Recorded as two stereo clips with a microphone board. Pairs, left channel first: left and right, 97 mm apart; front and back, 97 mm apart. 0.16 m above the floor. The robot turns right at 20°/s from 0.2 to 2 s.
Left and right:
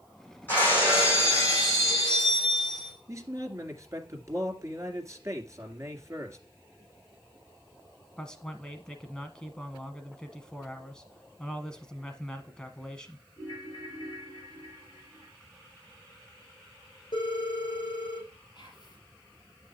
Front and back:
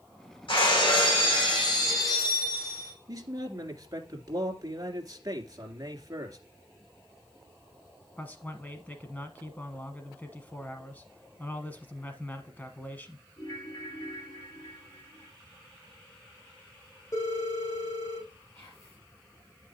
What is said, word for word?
These madmen expect to blow up the United States on May first. Consequently, they could not keep on longer than fifty-four hours, and all this was a mathematical calculation.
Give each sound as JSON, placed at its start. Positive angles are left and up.
{"t": 0.5, "sound": "breaking glass", "azimuth_deg": 20, "distance_m": 5.0}
{"t": 3.1, "sound": "a man speaking", "azimuth_deg": -140, "distance_m": 2.0}
{"t": 8.2, "sound": "a man speaking", "azimuth_deg": 25, "distance_m": 1.1}
{"t": 13.4, "sound": "a ringtone", "azimuth_deg": 55, "distance_m": 5.5}
{"t": 17.1, "sound": "a phone ringing", "azimuth_deg": 55, "distance_m": 4.5}
{"t": 18.5, "sound": "whispering", "azimuth_deg": 55, "distance_m": 4.0}